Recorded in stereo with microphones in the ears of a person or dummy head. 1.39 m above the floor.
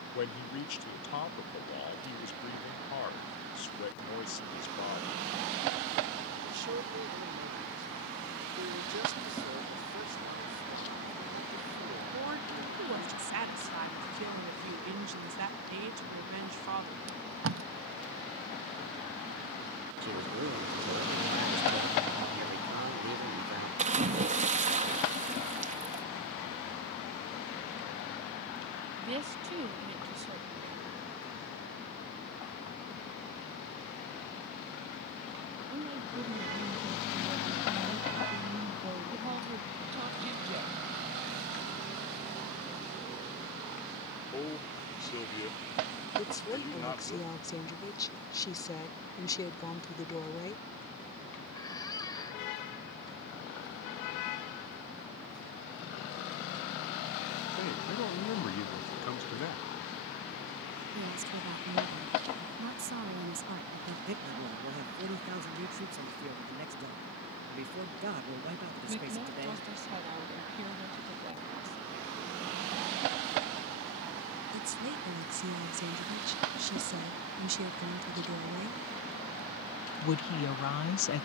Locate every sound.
0.1 s a man speaking: 70° left (ahead or behind)
6.4 s a man speaking: 65° right (ahead or behind)
12.1 s a woman speaking: 70° right (ahead or behind)
17.1 s tape being pulled: 75° right (ahead or behind)
20.0 s a man speaking: 60° right (ahead or behind)
23.8 s a splash: 40° right (ahead or behind)
29.0 s a woman speaking: 30° right (ahead or behind)
35.7 s a woman speaking: 30° right (ahead or behind)
39.1 s a woman speaking: 40° right (ahead or behind)
44.3 s a man speaking: 15° left (ahead or behind)
46.2 s a woman speaking: 15° left (ahead or behind)
51.5 s a squeak: 15° left (ahead or behind)
57.6 s a man speaking: 70° left (ahead or behind)
61.0 s a woman speaking: 65° right (ahead or behind)
64.1 s a man speaking: 50° right (ahead or behind)
68.9 s a woman speaking: 35° right (ahead or behind)
74.5 s a woman speaking: 70° right (ahead or behind)
80.0 s a woman speaking: 70° left (ahead or behind)